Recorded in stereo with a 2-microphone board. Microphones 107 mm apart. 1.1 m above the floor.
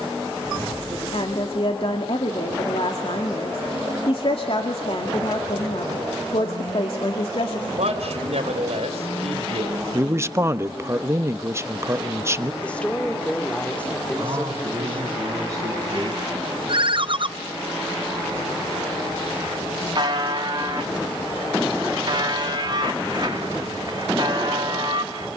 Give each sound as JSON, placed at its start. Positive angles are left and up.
{"t": 1.1, "sound": "a woman speaking", "side_deg": 60, "distance_m": 2.5}
{"t": 7.7, "sound": "a man speaking", "side_deg": -80, "distance_m": 3.5}
{"t": 9.9, "sound": "a man speaking", "side_deg": -25, "distance_m": 1.0}
{"t": 12.6, "sound": "a woman speaking", "side_deg": 10, "distance_m": 2.5}
{"t": 14.1, "sound": "a man speaking", "side_deg": -35, "distance_m": 8.5}
{"t": 16.7, "sound": "a ringtone", "side_deg": -55, "distance_m": 0.5}
{"t": 19.9, "sound": "a buzzer", "side_deg": -45, "distance_m": 2.5}